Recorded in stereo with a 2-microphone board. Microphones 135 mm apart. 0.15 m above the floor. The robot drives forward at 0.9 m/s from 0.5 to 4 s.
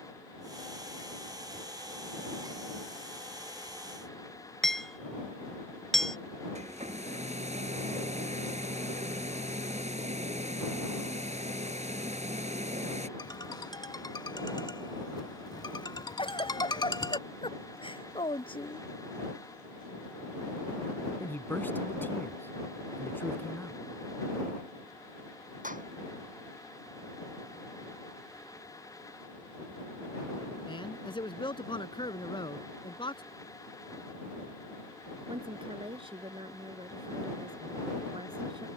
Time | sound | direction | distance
4.6 | hammering | centre (ahead or behind) | ?
6.5 | a hair dryer | 55° right (ahead or behind) | ?
13.2 | a ringtone | 30° left (ahead or behind) | ?
16.2 | a giggle | 40° left (ahead or behind) | ?
21.2 | a man speaking | 15° left (ahead or behind) | ?
25.6 | a gunshot | 75° right (ahead or behind) | ?
30.7 | a man speaking | 35° left (ahead or behind) | ?
35.3 | a woman speaking | 40° right (ahead or behind) | ?